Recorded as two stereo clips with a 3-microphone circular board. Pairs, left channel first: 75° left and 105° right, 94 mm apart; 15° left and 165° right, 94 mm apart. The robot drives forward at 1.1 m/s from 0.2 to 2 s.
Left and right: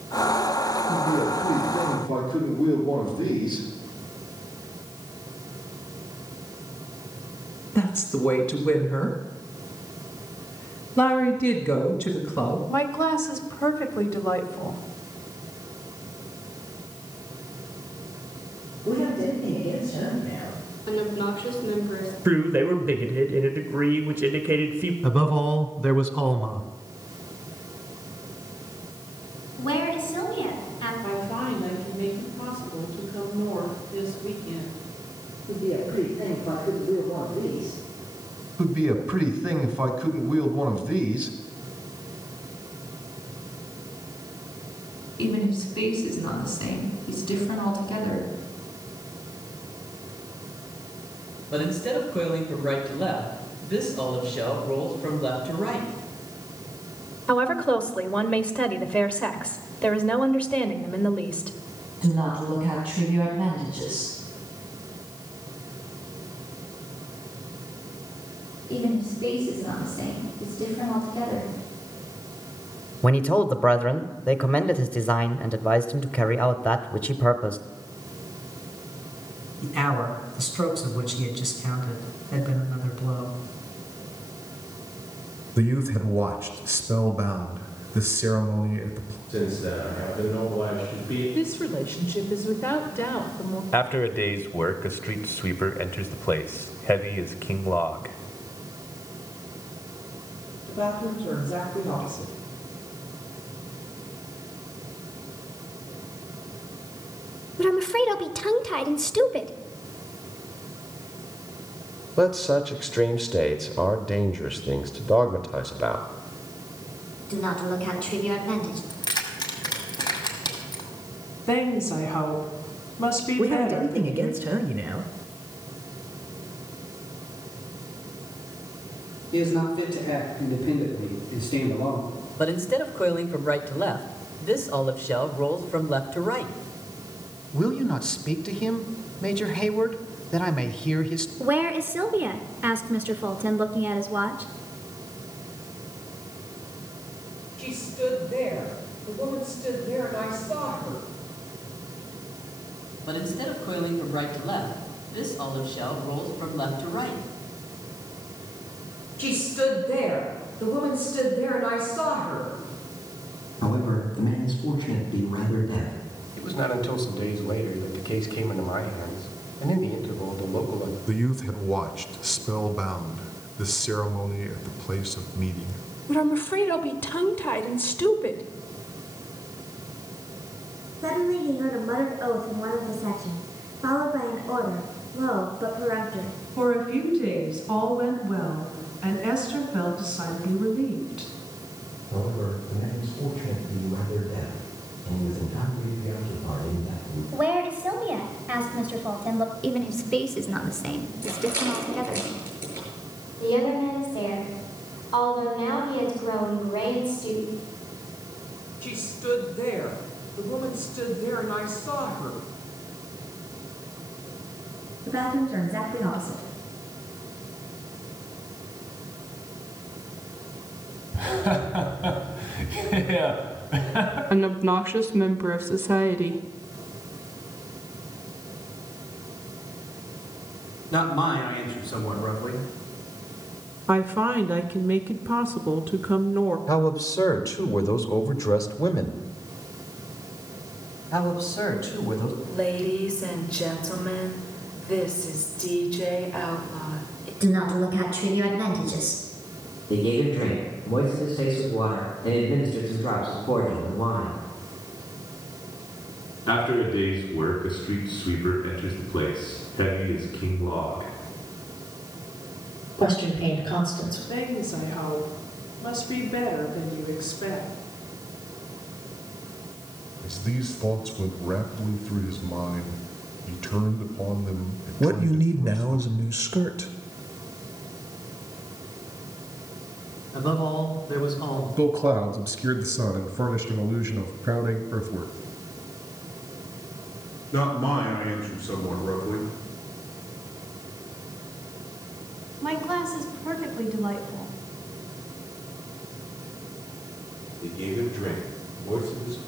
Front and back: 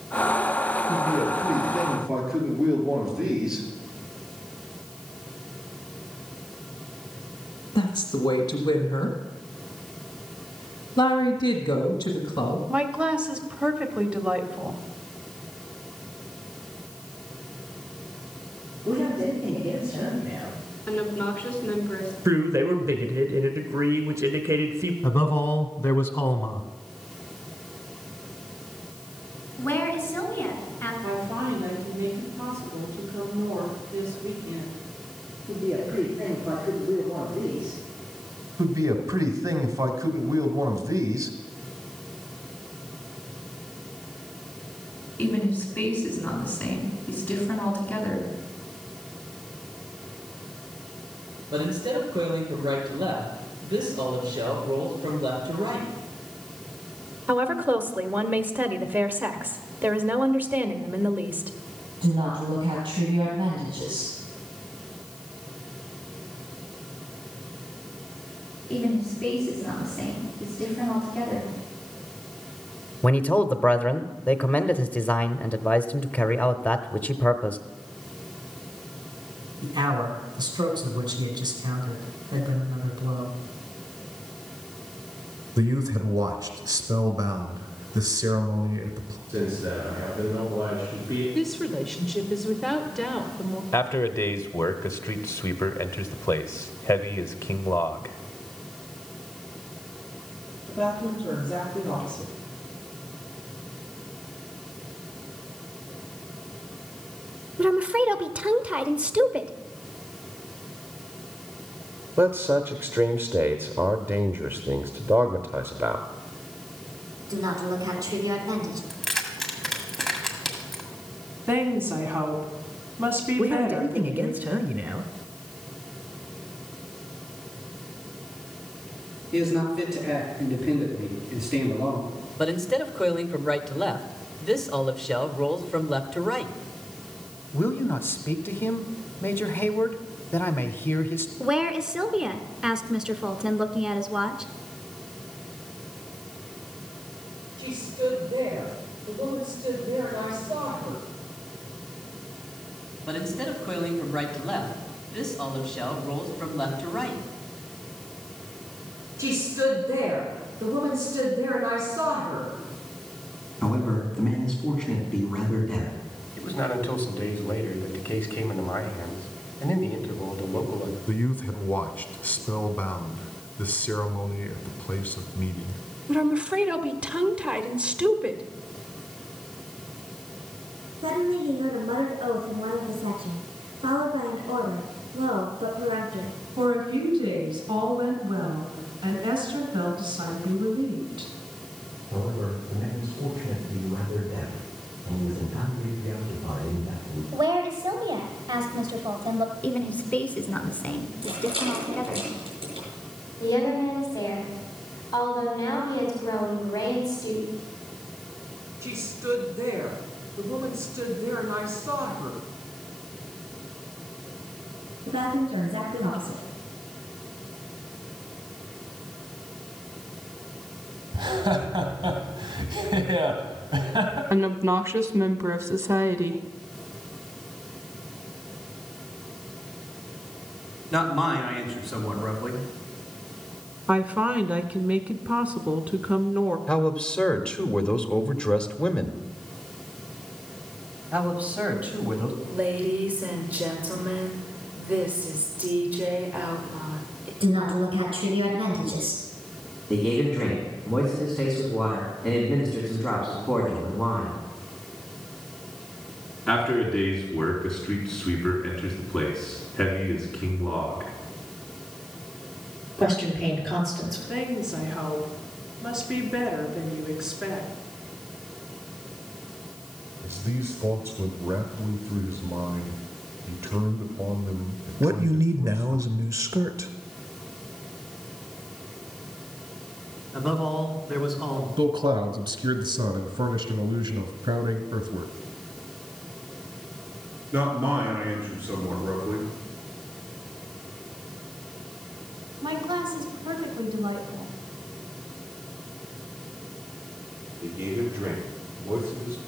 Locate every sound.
0.9 s a man speaking: 100° left, 5 m; by 3.7 s 115° left, 5.5 m
7.8 s a woman speaking: 15° left, 1.6 m
12.7 s a woman speaking: 125° left, 1.6 m
18.9 s a man speaking: 125° left, 7.5 m
20.9 s a woman speaking: 90° left, 4 m
22.2 s a man speaking: 155° right, 1.7 m
25.0 s a man speaking: 5° right, 0.9 m
29.6 s a woman speaking: 80° left, 3.5 m
31.0 s a woman speaking: 135° left, 7.5 m
35.5 s a man speaking: 120° left, 4.5 m
38.6 s a man speaking: 175° right, 1.8 m
45.2 s a woman speaking: 90° left, 5 m
51.5 s a man speaking: 160° left, 6 m
57.3 s a woman speaking: 140° left, 1.3 m
62.0 s a woman speaking: straight behind, 3 m
68.7 s a woman speaking: 110° left, 8 m
73.0 s a man speaking: 40° left, 0.8 m
79.6 s a man speaking: 165° left, 3.5 m
85.6 s a man speaking: 155° right, 1.4 m
89.3 s a man speaking: 135° left, 5.5 m
91.3 s a woman speaking: 100° left, 1.1 m
93.7 s a man speaking: 30° left, 1.0 m
100.7 s a woman speaking: 95° left, 8.5 m
107.6 s a woman speaking: 150° left, 0.8 m
112.2 s a man speaking: 160° left, 0.8 m
117.3 s a woman speaking: 150° left, 3.5 m
118.9 s keys jangling: 105° left, 1.8 m
121.5 s a woman speaking: 130° left, 3 m
123.4 s a man speaking: 130° right, 0.9 m
129.3 s a man speaking: 110° left, 6.5 m
132.4 s a man speaking: 100° left, 1.1 m
137.5 s a man speaking: 5° left, 0.8 m
141.4 s a woman speaking: 95° right, 0.9 m
147.6 s a woman speaking: 160° left, 7 m
153.1 s a man speaking: 100° left, 3.5 m
159.2 s a woman speaking: 140° left, 5.5 m
163.6 s a man speaking: 100° left, 3.5 m
166.4 s a man speaking: 80° left, 2 m
171.1 s a man speaking: 10° right, 1.0 m
176.1 s a woman speaking: 125° left, 1.1 m
181.0 s a woman speaking: 160° right, 4 m
186.6 s a woman speaking: 175° left, 3.5 m
192.1 s a man speaking: 145° left, 9 m
197.3 s a woman speaking: 175° right, 1.2 m
199.6 s a woman speaking: 5° right, 1.3 m
201.2 s a rattle: 170° right, 5.5 m
203.4 s a woman speaking: 65° left, 2.5 m
208.8 s a woman speaking: 135° left, 4 m
215.1 s a woman speaking: 170° right, 5 m
221.1 s laughter: 175° right, 2.5 m
224.3 s a woman speaking: 145° right, 0.9 m
230.9 s a man speaking: 105° left, 3.5 m
233.9 s a woman speaking: 120° right, 0.9 m
236.7 s a man speaking: 90° left, 1.2 m
241.1 s a man speaking: 125° left, 3 m
242.4 s a woman speaking: 140° left, 1.6 m
247.4 s a woman speaking: 175° right, 5.5 m
249.9 s a man speaking: 100° left, 3.5 m
256.5 s a man speaking: 100° left, 4 m
263.0 s a woman speaking: 105° left, 7 m
264.3 s a woman speaking: 115° left, 4 m
270.2 s a man speaking: 155° left, 1.2 m
275.0 s a man speaking: 140° right, 1.0 m
280.3 s a man speaking: 110° left, 3.5 m
281.8 s a man speaking: 160° right, 1.7 m
287.5 s a man speaking: 130° left, 5.5 m
292.6 s a woman speaking: 175° left, 3 m
297.6 s a man speaking: 130° left, 7.5 m